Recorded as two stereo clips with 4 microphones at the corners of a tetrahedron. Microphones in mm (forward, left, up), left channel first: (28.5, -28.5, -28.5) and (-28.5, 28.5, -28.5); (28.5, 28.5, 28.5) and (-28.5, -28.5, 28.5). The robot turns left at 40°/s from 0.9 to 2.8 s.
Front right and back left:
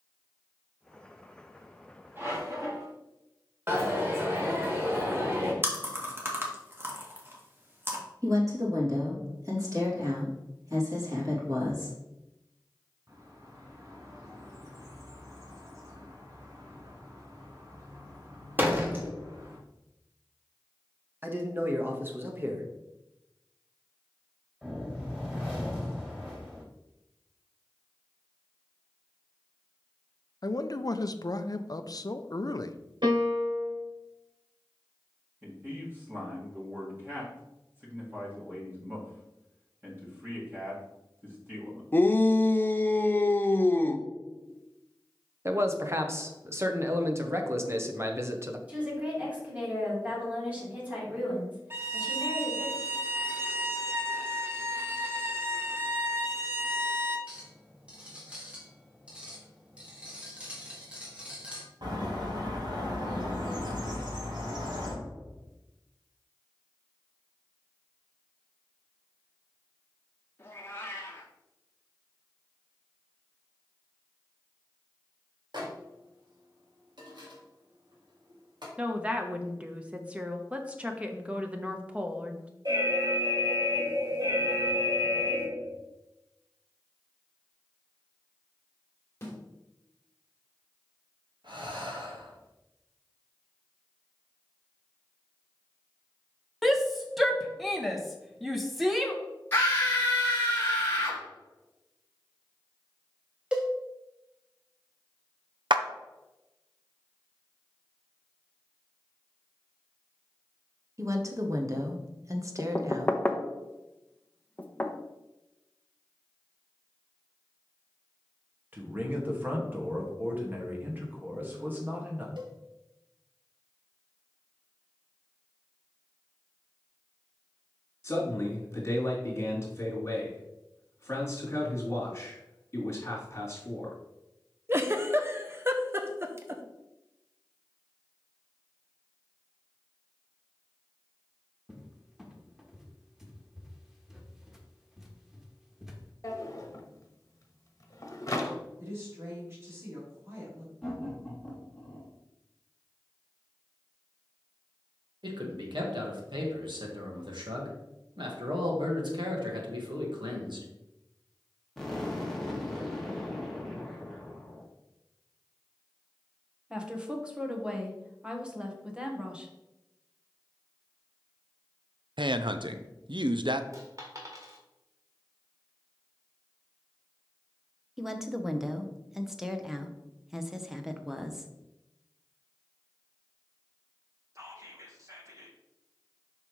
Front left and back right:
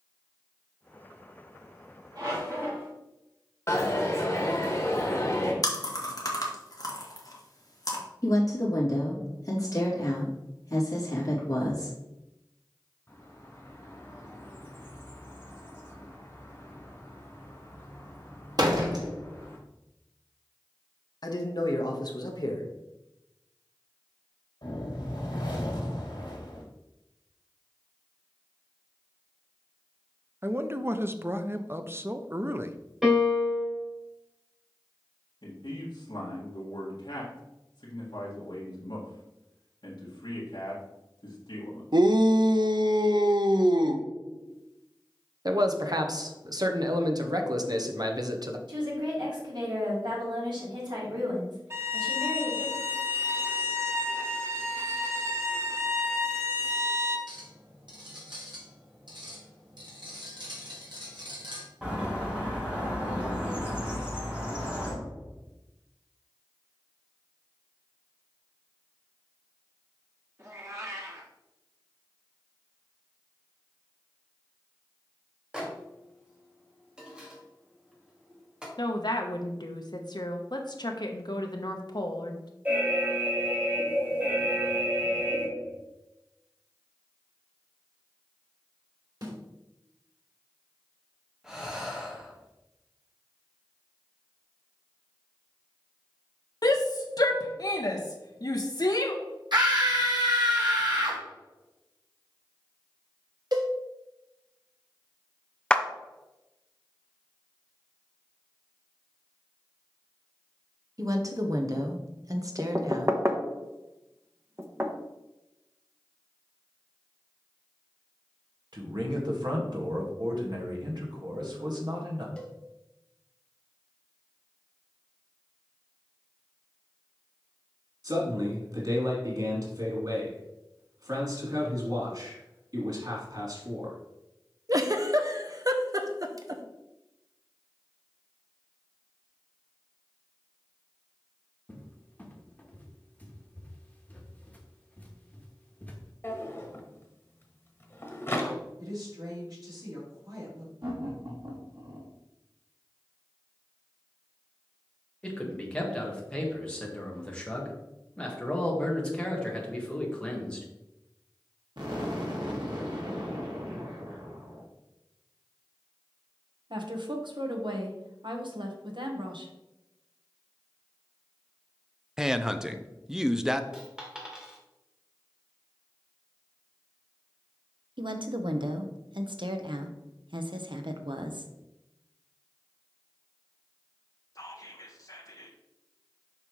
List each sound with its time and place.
2.1 s a squeak: 165° right, 3 m; by 2.9 s 165° left, 3 m
3.7 s a dropped coin: 85° left, 1.7 m
5.6 s chewing: 75° left, 1.4 m
8.2 s a woman speaking: 90° left, 2.5 m
13.1 s a bird: 100° left, 2.5 m
18.6 s a door slam: 160° right, 1.7 m
21.2 s a man speaking: 70° left, 1.3 m
24.6 s a whoosh: 60° left, 3 m
30.4 s a man speaking: 80° right, 0.5 m
33.0 s a piano: 140° left, 3.5 m
35.4 s a man speaking: 70° left, 2 m
41.9 s a shout: 110° right, 0.6 m
45.5 s a man speaking: 170° right, 0.9 m
48.7 s a woman speaking: 155° right, 3.5 m
51.7 s a violin: 175° right, 0.9 m
57.3 s a clink: 150° right, 2.0 m
61.8 s a bird: 150° left, 3.5 m
70.4 s a cat meowing: 95° right, 1.4 m
75.5 s a microwave: 145° left, 1.9 m
78.8 s a woman speaking: 60° left, 1.0 m
82.7 s an alarm: 155° left, 2 m
89.2 s a snare drum: 105° right, 2.5 m
91.4 s breathing: 140° left, 1.5 m
96.6 s a shout: 45° left, 0.6 m
99.5 s a scream: 105° right, 1.4 m
103.5 s a cowbell: 150° right, 1.4 m
105.7 s a clap: 120° left, 0.7 m
111.0 s a woman speaking: straight behind, 1.1 m
112.6 s knocking: 105° right, 0.8 m
118.7 s a man speaking: 160° right, 1.8 m
122.4 s a cowbell: 125° left, 1.3 m
128.0 s a man speaking: 100° right, 3.5 m
134.7 s a giggle: 170° right, 0.7 m
141.7 s a cupboard door: 60° left, 1.2 m
146.2 s a drawer: 10° right, 1.1 m
148.8 s a woman speaking: 170° right, 3.5 m
150.8 s laughter: 130° right, 3.5 m
155.2 s a man speaking: 120° left, 1.8 m
161.8 s an explosion: 130° right, 2.0 m
166.7 s a woman speaking: 150° right, 1.3 m
172.2 s a man speaking: 140° left, 0.5 m
173.7 s a dropped coin: 150° left, 1.5 m
178.0 s a woman speaking: 140° right, 0.8 m
184.3 s whispering: 85° left, 1.5 m